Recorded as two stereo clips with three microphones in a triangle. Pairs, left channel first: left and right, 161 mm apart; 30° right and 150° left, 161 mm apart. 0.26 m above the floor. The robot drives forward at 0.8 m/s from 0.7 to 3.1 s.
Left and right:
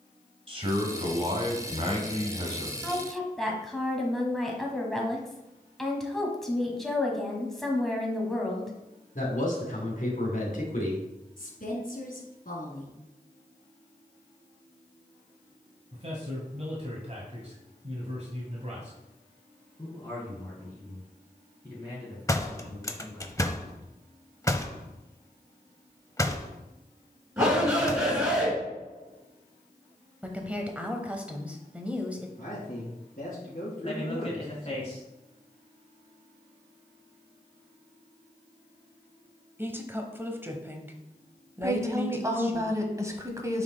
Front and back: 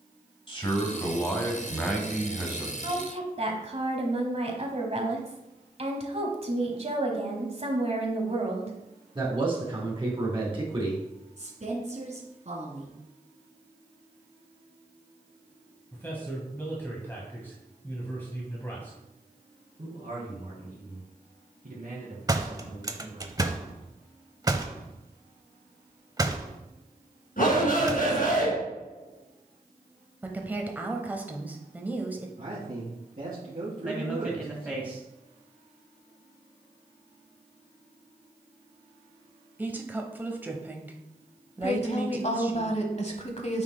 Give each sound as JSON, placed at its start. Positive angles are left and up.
{"t": 0.5, "sound": "a man speaking", "azimuth_deg": -65, "distance_m": 1.9}
{"t": 2.8, "sound": "a woman speaking", "azimuth_deg": 175, "distance_m": 1.3}
{"t": 9.2, "sound": "a man speaking", "azimuth_deg": 100, "distance_m": 2.5}
{"t": 11.4, "sound": "a woman speaking", "azimuth_deg": 110, "distance_m": 2.5}
{"t": 15.9, "sound": "a man speaking", "azimuth_deg": -100, "distance_m": 1.6}
{"t": 19.8, "sound": "a man speaking", "azimuth_deg": 150, "distance_m": 3.0}
{"t": 22.3, "sound": "a door slam", "azimuth_deg": 125, "distance_m": 0.7}
{"t": 27.4, "sound": "a shout", "azimuth_deg": -20, "distance_m": 3.0}
{"t": 30.2, "sound": "a woman speaking", "azimuth_deg": -155, "distance_m": 1.0}
{"t": 32.4, "sound": "a man speaking", "azimuth_deg": 125, "distance_m": 3.0}
{"t": 33.8, "sound": "a man speaking", "azimuth_deg": 75, "distance_m": 1.6}
{"t": 39.6, "sound": "a woman speaking", "azimuth_deg": -145, "distance_m": 0.9}
{"t": 41.6, "sound": "a woman speaking", "azimuth_deg": -25, "distance_m": 1.2}